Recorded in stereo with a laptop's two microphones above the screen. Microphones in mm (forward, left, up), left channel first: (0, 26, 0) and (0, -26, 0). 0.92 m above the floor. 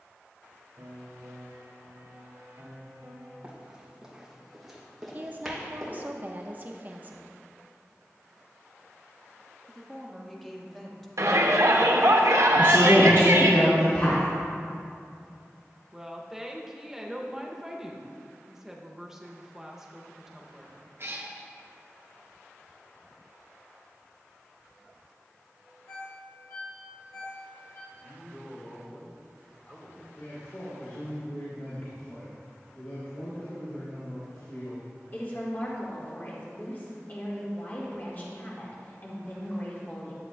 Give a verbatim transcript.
He is not quite so bad as you fancy. So they can set you down the path. Well, thank ye. I don't mind if I do, he said, reversing the flask over the tumbler. It is remarkable for its loose, airy, wide-branched habit and thin gray foliage.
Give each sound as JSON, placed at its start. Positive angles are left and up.
{"t": 0.8, "sound": "a piano", "side_deg": -85, "distance_m": 1.6}
{"t": 3.4, "sound": "running footsteps", "side_deg": -20, "distance_m": 2.0}
{"t": 5.1, "sound": "a woman speaking", "side_deg": -30, "distance_m": 0.5}
{"t": 9.7, "sound": "a woman speaking", "side_deg": 5, "distance_m": 1.4}
{"t": 11.2, "sound": "a shout", "side_deg": -70, "distance_m": 0.9}
{"t": 12.6, "sound": "a woman speaking", "side_deg": 45, "distance_m": 1.6}
{"t": 15.9, "sound": "a woman speaking", "side_deg": -5, "distance_m": 0.6}
{"t": 21.0, "sound": "a cat meowing", "side_deg": -55, "distance_m": 1.3}
{"t": 25.9, "sound": "a ringtone", "side_deg": 70, "distance_m": 2.5}
{"t": 27.9, "sound": "a man speaking", "side_deg": 35, "distance_m": 1.6}
{"t": 30.2, "sound": "a man speaking", "side_deg": 70, "distance_m": 1.7}
{"t": 35.1, "sound": "a woman speaking", "side_deg": 40, "distance_m": 1.5}